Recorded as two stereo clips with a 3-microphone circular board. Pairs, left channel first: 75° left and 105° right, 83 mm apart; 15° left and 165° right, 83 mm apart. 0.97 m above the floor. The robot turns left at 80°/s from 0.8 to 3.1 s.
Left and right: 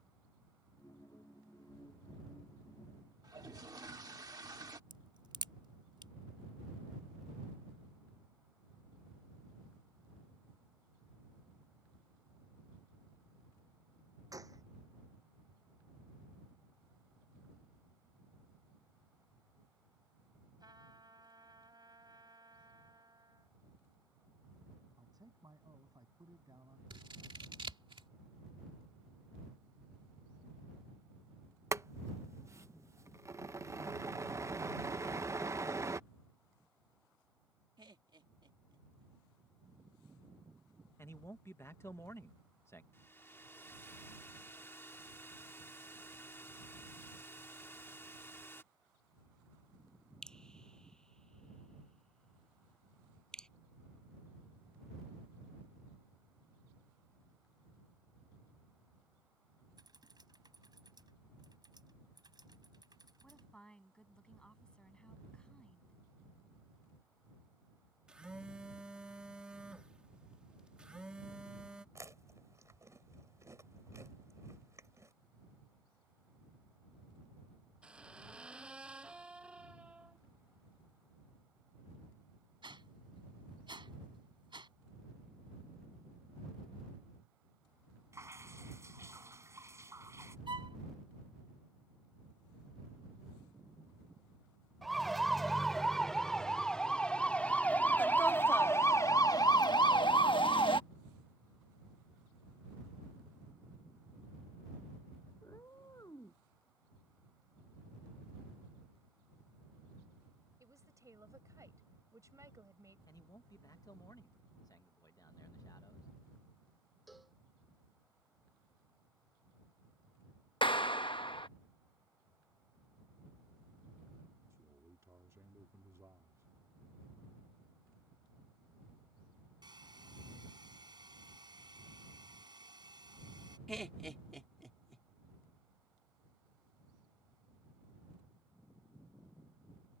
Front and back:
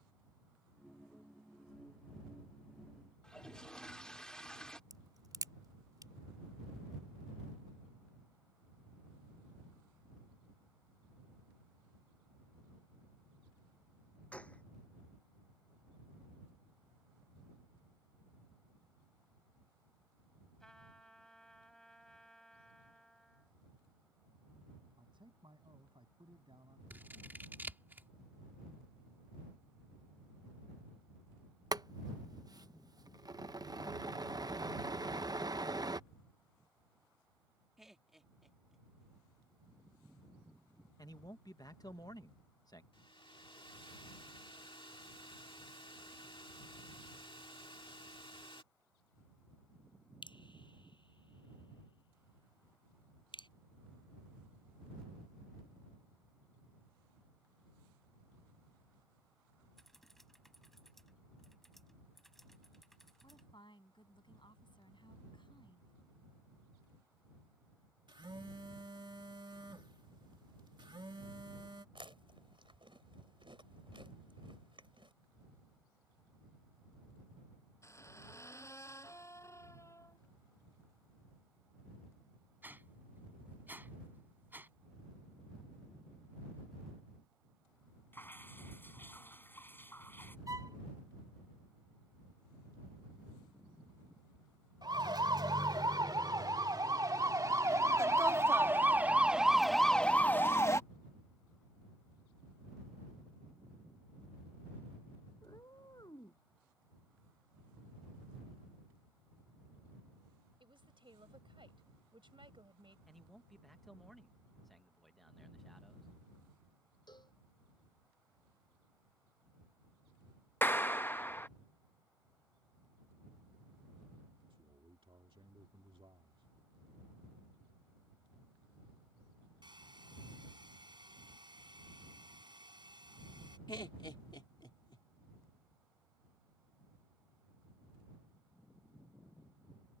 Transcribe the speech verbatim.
Take my oath, I put it down on the and he won't be back till morning. Sec. Fine, good-looking officer, and how kind. Tail of a kite, which Michael had made. And he won't be back till morning, sang the boy down there in the shadows. Slowly, Tarzan opened his eyes.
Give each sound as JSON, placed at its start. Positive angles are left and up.
{"t": 3.2, "sound": "a toilet flushing", "azimuth_deg": -65}
{"t": 4.9, "sound": "a crack", "azimuth_deg": -125}
{"t": 14.3, "sound": "a gunshot", "azimuth_deg": -60}
{"t": 20.6, "sound": "a trumpet", "azimuth_deg": -70}
{"t": 25.0, "sound": "a man speaking", "azimuth_deg": -145}
{"t": 26.9, "sound": "scissors", "azimuth_deg": -100}
{"t": 31.7, "sound": "boiling", "azimuth_deg": -150}
{"t": 37.8, "sound": "laughter", "azimuth_deg": -80}
{"t": 41.0, "sound": "a man speaking", "azimuth_deg": 25}
{"t": 42.9, "sound": "a hair dryer", "azimuth_deg": 15}
{"t": 50.2, "sound": "dripping", "azimuth_deg": -5}
{"t": 59.8, "sound": "typing on a keyboard", "azimuth_deg": -70}
{"t": 63.2, "sound": "a woman speaking", "azimuth_deg": -5}
{"t": 68.1, "sound": "a phone buzzing", "azimuth_deg": 175}
{"t": 72.0, "sound": "chewing", "azimuth_deg": -160}
{"t": 77.8, "sound": "a squeak", "azimuth_deg": -30}
{"t": 82.6, "sound": "a whoosh", "azimuth_deg": -100}
{"t": 88.1, "sound": "dripping", "azimuth_deg": -50}
{"t": 90.5, "sound": "a violin", "azimuth_deg": -120}
{"t": 94.8, "sound": "a siren", "azimuth_deg": 165}
{"t": 105.4, "sound": "a cat meowing", "azimuth_deg": 40}
{"t": 110.6, "sound": "a woman speaking", "azimuth_deg": -155}
{"t": 113.1, "sound": "a man speaking", "azimuth_deg": 100}
{"t": 117.1, "sound": "a cowbell", "azimuth_deg": -15}
{"t": 120.6, "sound": "a clap", "azimuth_deg": 80}
{"t": 124.5, "sound": "a man speaking", "azimuth_deg": -160}
{"t": 129.6, "sound": "a hair dryer", "azimuth_deg": -135}
{"t": 133.7, "sound": "laughter", "azimuth_deg": -10}